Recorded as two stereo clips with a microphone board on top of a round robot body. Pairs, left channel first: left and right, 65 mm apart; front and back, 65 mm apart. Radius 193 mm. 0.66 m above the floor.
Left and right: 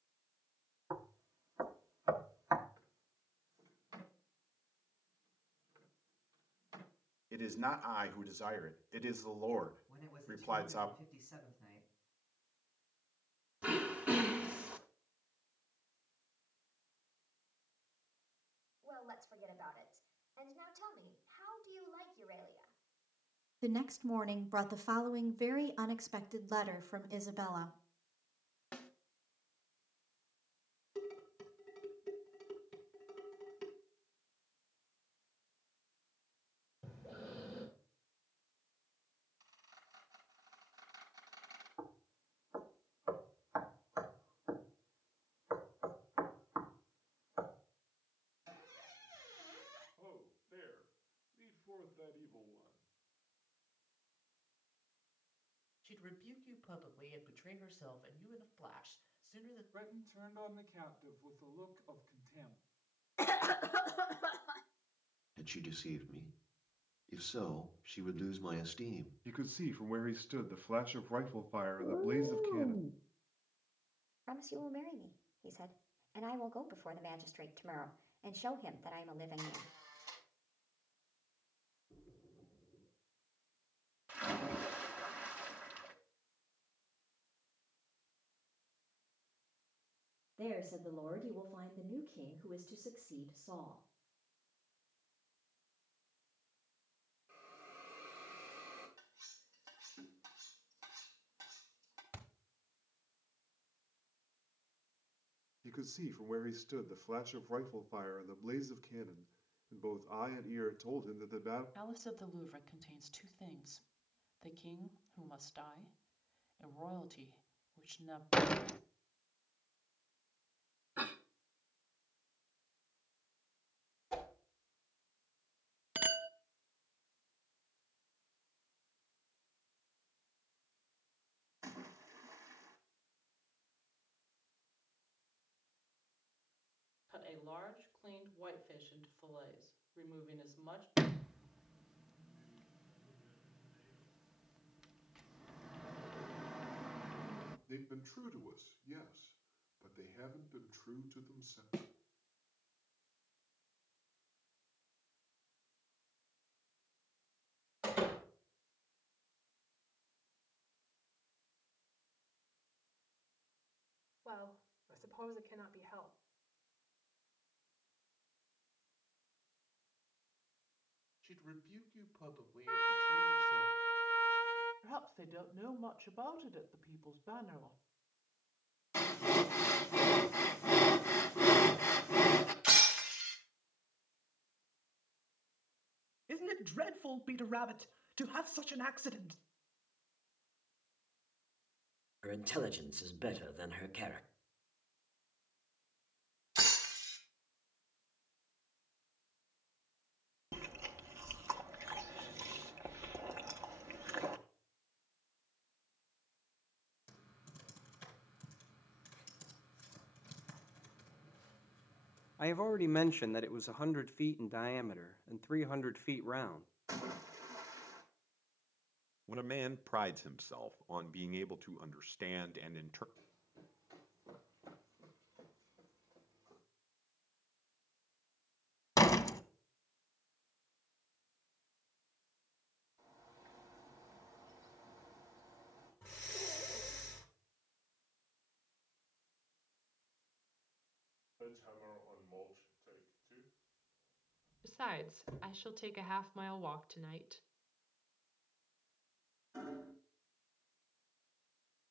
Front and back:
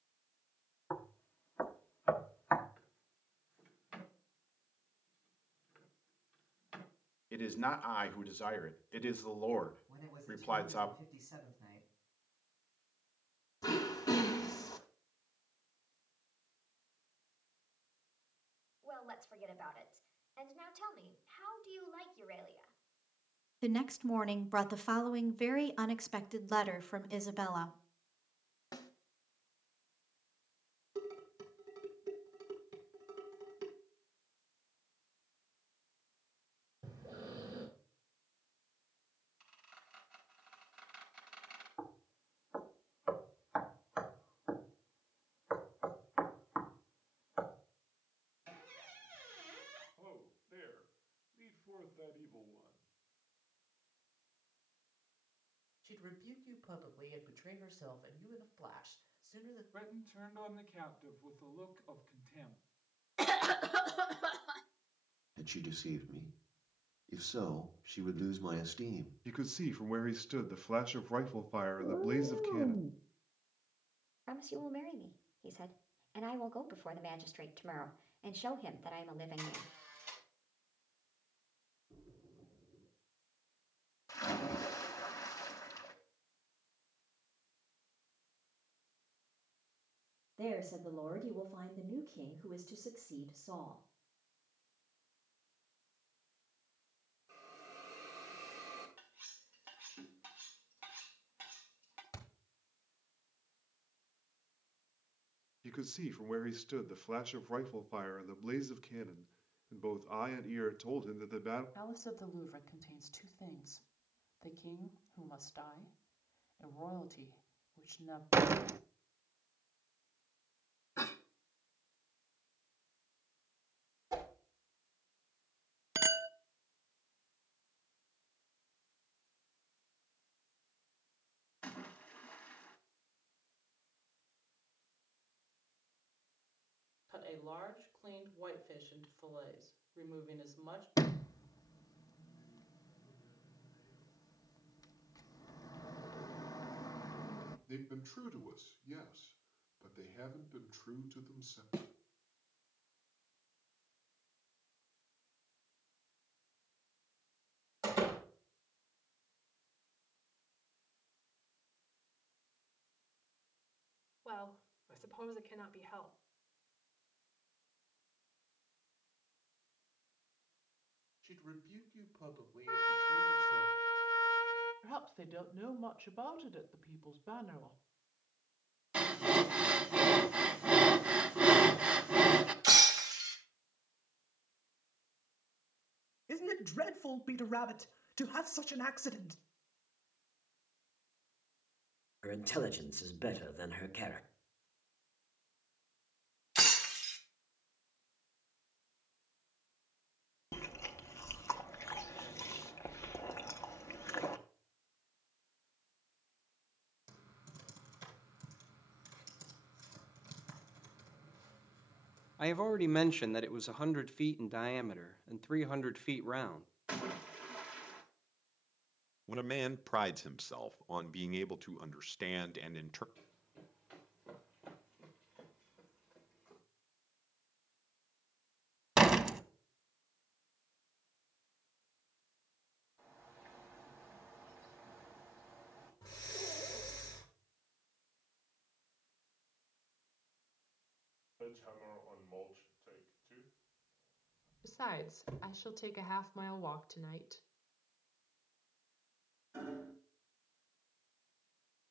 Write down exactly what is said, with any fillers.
It is not I who desire it, it is the Lord, when it was the replied two hundred fifty-seventh night. Well, let's forget about it. And now tell me, how do you like Euralia? The next morning brought the following very unexpected letter from Isabella. Oh, there. Lead forth that evil one. She'd rebuke you publicly and betray herself and you in a flash, sooner than— Breton turned on the captive with a look of contempt. Had she deceived me? If so, she would lose my esteem. He could see from where he stood the flash of rifle fire and the blaze of cannon. Promise you will marry me, he said, and I will go before the magistrate tomorrow and show him that I am a living man. There, said the Lord, you will find the new king who is to succeed Saul. He could see from where he stood the flash of rifle fire and the blaze of cannon, and both eye and ear told him that the battle— The palace of the Louvre contains two things, the king who must die, and royalty which never— Cut a large, cleaned whitefish into fillets, removing as much— They've been true to us, yes, but they haven't been true to themselves. Well, I suppose it cannot be helped. She'd rebuke you publicly and betray herself. Perhaps they don't know much about it at the People's Banner. Isn't it dreadful, Peter Rabbit, to have such an accident? Her intelligence is better than her character. I have already mentioned that it was a hundred feet in diameter and three hundred feet round. When a man prides himself on being able to understand and interpret, Sledgehammer on mulch, take two. Besides, I shall take a half-mile walk tonight.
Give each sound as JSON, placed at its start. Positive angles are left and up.
{"t": 0.9, "sound": "knocking", "azimuth_deg": -65, "distance_m": 0.8}
{"t": 2.8, "sound": "a drawer", "azimuth_deg": -105, "distance_m": 2.5}
{"t": 7.3, "sound": "a man speaking", "azimuth_deg": -60, "distance_m": 1.2}
{"t": 9.9, "sound": "a man speaking", "azimuth_deg": 165, "distance_m": 6.0}
{"t": 13.6, "sound": "throat clearing", "azimuth_deg": -20, "distance_m": 0.7}
{"t": 18.8, "sound": "a woman speaking", "azimuth_deg": -100, "distance_m": 2.5}
{"t": 23.6, "sound": "a woman speaking", "azimuth_deg": -85, "distance_m": 1.0}
{"t": 28.7, "sound": "a snare drum", "azimuth_deg": 20, "distance_m": 0.9}
{"t": 30.9, "sound": "dishes clattering", "azimuth_deg": 170, "distance_m": 2.5}
{"t": 36.8, "sound": "breathing", "azimuth_deg": 180, "distance_m": 4.0}
{"t": 39.4, "sound": "a squeak", "azimuth_deg": -105, "distance_m": 4.5}
{"t": 41.8, "sound": "knocking", "azimuth_deg": -105, "distance_m": 1.4}
{"t": 48.5, "sound": "a squeak", "azimuth_deg": -125, "distance_m": 4.0}
{"t": 50.0, "sound": "a man speaking", "azimuth_deg": -145, "distance_m": 4.0}
{"t": 55.8, "sound": "a woman speaking", "azimuth_deg": 165, "distance_m": 3.5}
{"t": 59.7, "sound": "a man speaking", "azimuth_deg": -110, "distance_m": 1.8}
{"t": 63.2, "sound": "a cough", "azimuth_deg": 95, "distance_m": 0.6}
{"t": 65.4, "sound": "a man speaking", "azimuth_deg": 170, "distance_m": 1.3}
{"t": 69.2, "sound": "a man speaking", "azimuth_deg": -115, "distance_m": 1.0}
{"t": 71.8, "sound": "a cat meowing", "azimuth_deg": -155, "distance_m": 0.7}
{"t": 74.3, "sound": "a woman speaking", "azimuth_deg": -120, "distance_m": 1.7}
{"t": 79.4, "sound": "a camera shutter", "azimuth_deg": -125, "distance_m": 4.0}
{"t": 81.9, "sound": "a splash", "azimuth_deg": 150, "distance_m": 3.0}
{"t": 84.1, "sound": "a splash", "azimuth_deg": -25, "distance_m": 0.7}
{"t": 90.4, "sound": "a woman speaking", "azimuth_deg": -145, "distance_m": 1.7}
{"t": 97.3, "sound": "a hiss", "azimuth_deg": -155, "distance_m": 3.0}
{"t": 99.0, "sound": "cutlery clinking", "azimuth_deg": -120, "distance_m": 2.0}
{"t": 102.1, "sound": "a thud", "azimuth_deg": -35, "distance_m": 1.0}
{"t": 105.6, "sound": "a man speaking", "azimuth_deg": -100, "distance_m": 1.1}
{"t": 111.8, "sound": "a woman speaking", "azimuth_deg": 5, "distance_m": 1.3}
{"t": 118.3, "sound": "a door slam", "azimuth_deg": 160, "distance_m": 0.6}
{"t": 121.0, "sound": "a cough", "azimuth_deg": -35, "distance_m": 1.4}
{"t": 124.1, "sound": "a whoosh", "azimuth_deg": 170, "distance_m": 2.0}
{"t": 126.0, "sound": "a clink", "azimuth_deg": -145, "distance_m": 0.6}
{"t": 131.6, "sound": "a splash", "azimuth_deg": -70, "distance_m": 1.7}
{"t": 137.1, "sound": "a woman speaking", "azimuth_deg": -165, "distance_m": 3.0}
{"t": 141.0, "sound": "a sliding door", "azimuth_deg": -5, "distance_m": 0.5}
{"t": 147.7, "sound": "a man speaking", "azimuth_deg": -135, "distance_m": 3.5}
{"t": 151.7, "sound": "a thud", "azimuth_deg": 140, "distance_m": 1.5}
{"t": 157.8, "sound": "a door slam", "azimuth_deg": -160, "distance_m": 6.0}
{"t": 164.2, "sound": "a woman speaking", "azimuth_deg": -90, "distance_m": 1.9}
{"t": 171.2, "sound": "a woman speaking", "azimuth_deg": -170, "distance_m": 2.5}
{"t": 172.7, "sound": "a trumpet", "azimuth_deg": 30, "distance_m": 0.7}
{"t": 174.8, "sound": "a woman speaking", "azimuth_deg": -120, "distance_m": 1.7}
{"t": 178.9, "sound": "breathing", "azimuth_deg": 120, "distance_m": 1.3}
{"t": 182.6, "sound": "breaking glass", "azimuth_deg": -165, "distance_m": 1.8}
{"t": 186.3, "sound": "a man speaking", "azimuth_deg": -35, "distance_m": 1.2}
{"t": 192.2, "sound": "a man speaking", "azimuth_deg": -35, "distance_m": 1.3}
{"t": 196.6, "sound": "breaking glass", "azimuth_deg": -95, "distance_m": 1.5}
{"t": 200.5, "sound": "chewing", "azimuth_deg": -45, "distance_m": 0.6}
{"t": 207.1, "sound": "typing on a keyboard", "azimuth_deg": 155, "distance_m": 2.0}
{"t": 212.4, "sound": "a man speaking", "azimuth_deg": 75, "distance_m": 0.5}
{"t": 216.9, "sound": "a splash", "azimuth_deg": -110, "distance_m": 2.0}
{"t": 219.3, "sound": "a man speaking", "azimuth_deg": -90, "distance_m": 0.6}
{"t": 223.2, "sound": "running footsteps", "azimuth_deg": -115, "distance_m": 5.0}
{"t": 229.0, "sound": "a door slam", "azimuth_deg": 105, "distance_m": 0.9}
{"t": 233.0, "sound": "a bird", "azimuth_deg": -130, "distance_m": 5.0}
{"t": 236.0, "sound": "breathing", "azimuth_deg": 35, "distance_m": 0.5}
{"t": 241.4, "sound": "hammering", "azimuth_deg": -125, "distance_m": 5.0}
{"t": 244.6, "sound": "a woman speaking", "azimuth_deg": -20, "distance_m": 1.0}
{"t": 249.5, "sound": "hammering", "azimuth_deg": -135, "distance_m": 3.0}